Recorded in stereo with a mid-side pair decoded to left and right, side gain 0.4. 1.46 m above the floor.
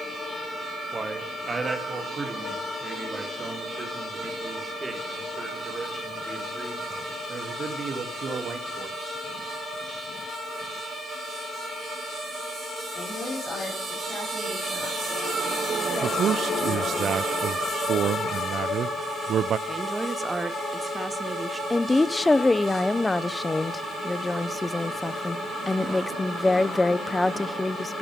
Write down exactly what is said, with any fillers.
Why, I'd act more prudently, maybe by showing the chisels make the escape in certain directions we agreed on. There's a good deal of pure white quartz. Penguins are the fascinating. The first is that of form and matter, whereby enjoyed its art, its fascinating. Indeed, Chevrier, I am not ashamed, rejoined Suzanne softly, and it makes me very, very proud to hear you speak.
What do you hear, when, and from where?
0.9 s a man speaking: 35° right, 2.5 m; by 7.2 s 30° right, 6 m
7.3 s a man speaking: 55° right, 3 m
12.9 s a woman speaking: 30° left, 8.5 m
16.0 s a man speaking: 65° right, 0.6 m
19.7 s a woman speaking: 20° right, 1.7 m
21.7 s a woman speaking: 20° left, 0.7 m